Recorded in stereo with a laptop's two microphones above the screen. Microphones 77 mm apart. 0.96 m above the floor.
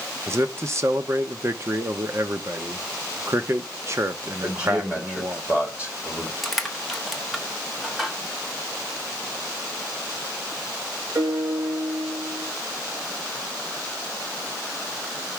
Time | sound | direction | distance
0.3 | a man speaking | 40° right (ahead or behind) | 0.9 m
4.4 | a man speaking | 20° right (ahead or behind) | 3.5 m
6.4 | crushing | centre (ahead or behind) | 1.3 m
11.2 | a piano | 45° right (ahead or behind) | 1.1 m